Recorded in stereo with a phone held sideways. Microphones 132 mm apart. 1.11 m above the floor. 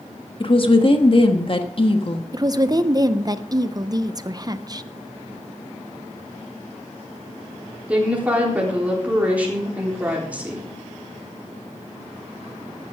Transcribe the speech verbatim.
It was within them that evil. It was within them that evil deeds were hatched. Dignified by deliberation and privacy.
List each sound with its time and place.
0.4 s a woman speaking: 40° left (ahead or behind), 1.3 m
2.3 s a woman speaking: 30° right (ahead or behind), 0.7 m
7.9 s a woman speaking: 10° right (ahead or behind), 3.5 m